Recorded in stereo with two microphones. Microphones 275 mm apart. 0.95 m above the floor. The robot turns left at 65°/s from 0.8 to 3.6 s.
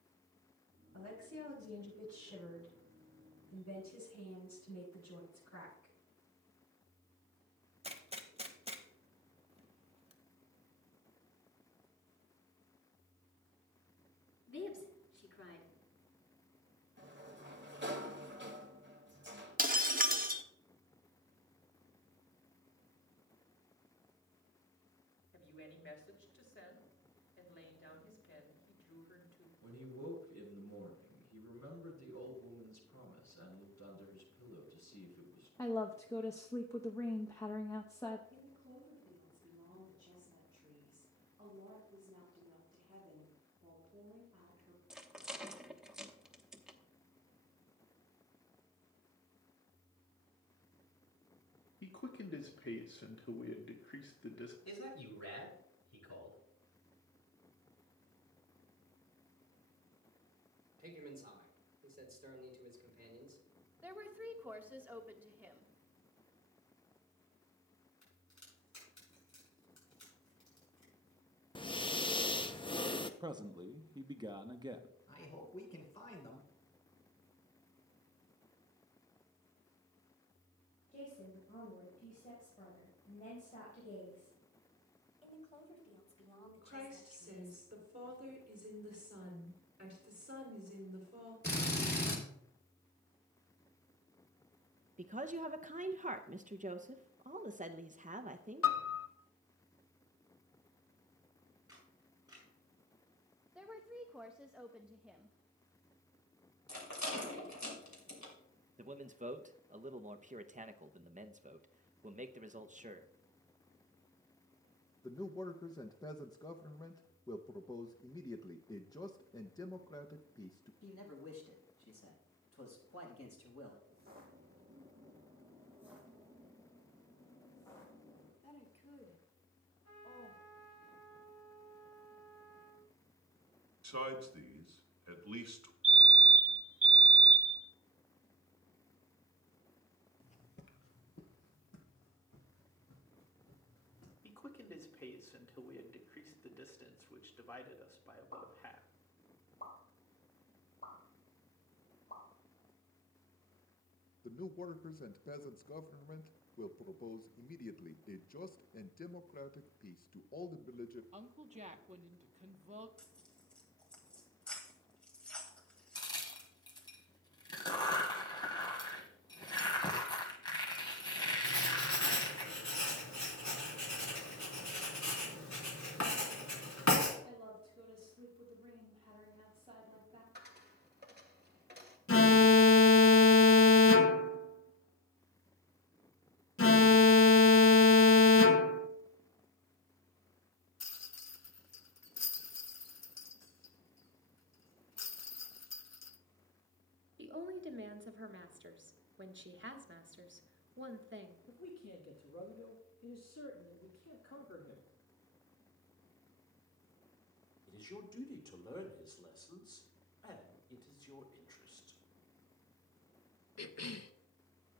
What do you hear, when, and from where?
0.9 s a woman speaking: 90° right, 6.5 m; by 5.9 s 95° left, 6.5 m
7.8 s a gunshot: 20° right (ahead or behind), 1.0 m
14.5 s a woman speaking: 45° left (ahead or behind), 4.5 m
17.0 s a sliding door: 40° right (ahead or behind), 1.1 m
19.6 s breaking glass: 30° right (ahead or behind), 0.8 m
25.3 s a woman speaking: 45° left (ahead or behind), 3.5 m
29.6 s a man speaking: 80° left, 6 m
35.6 s a woman speaking: 10° left (ahead or behind), 0.7 m
38.3 s a woman speaking: 15° right (ahead or behind), 5.5 m
44.9 s a rattle: 5° right (ahead or behind), 0.9 m
51.8 s a man speaking: 45° left (ahead or behind), 0.9 m
54.6 s a man speaking: 75° left (ahead or behind), 6.5 m
60.8 s a man speaking: 30° right (ahead or behind), 3 m
63.8 s a woman speaking: 5° right (ahead or behind), 1.3 m
68.0 s a crack: 90° left, 5 m
71.5 s breathing: 20° left (ahead or behind), 0.6 m
73.2 s a man speaking: 15° right (ahead or behind), 0.7 m
75.1 s a man speaking: 25° left (ahead or behind), 3.5 m
80.9 s a woman speaking: 30° left (ahead or behind), 5 m
85.2 s a woman speaking: 25° left (ahead or behind), 3.5 m
86.6 s a woman speaking: 40° right (ahead or behind), 3 m
91.4 s a drill: 35° left (ahead or behind), 2.5 m
95.0 s a woman speaking: 30° right (ahead or behind), 0.5 m
98.6 s a piano: 55° left (ahead or behind), 0.7 m
101.7 s a camera shutter: 15° right (ahead or behind), 5.5 m
103.5 s a woman speaking: 5° right (ahead or behind), 0.6 m
106.7 s a rattle: 80° left, 3 m
108.8 s a man speaking: 25° right (ahead or behind), 0.6 m
115.0 s a man speaking: 15° left (ahead or behind), 0.6 m
120.8 s a man speaking: 60° left (ahead or behind), 4.5 m
123.9 s footsteps: 40° right (ahead or behind), 2 m; by 128.3 s 15° left (ahead or behind), 4 m
128.4 s a woman speaking: 20° left (ahead or behind), 2.0 m
129.8 s a trumpet: 85° left, 6.5 m
133.8 s a man speaking: 75° right (ahead or behind), 1.3 m
135.8 s a fire alarm: 25° right (ahead or behind), 1.3 m
140.2 s footsteps: 20° left (ahead or behind), 1.1 m; by 144.1 s 70° left (ahead or behind), 5.5 m
144.2 s a man speaking: 10° left (ahead or behind), 1.6 m
148.3 s a pop: 35° left (ahead or behind), 4 m
154.2 s a man speaking: 35° left (ahead or behind), 0.6 m
161.1 s a woman speaking: 25° right (ahead or behind), 0.8 m
163.0 s tearing paper: 5° left (ahead or behind), 1.9 m
165.9 s a crack: 15° left (ahead or behind), 1.5 m
171.4 s writing: 80° left, 3.5 m
177.2 s a woman speaking: 20° right (ahead or behind), 4.5 m
180.3 s a dropped coin: 35° right (ahead or behind), 1.4 m
182.1 s an alarm: 50° left (ahead or behind), 0.7 m
190.8 s a rattle: 70° left (ahead or behind), 0.5 m
197.2 s a woman speaking: 45° right (ahead or behind), 1.0 m
201.5 s a man speaking: 70° left (ahead or behind), 1.5 m
207.7 s a man speaking: 15° left (ahead or behind), 1.7 m
213.6 s a cough: 65° left (ahead or behind), 0.7 m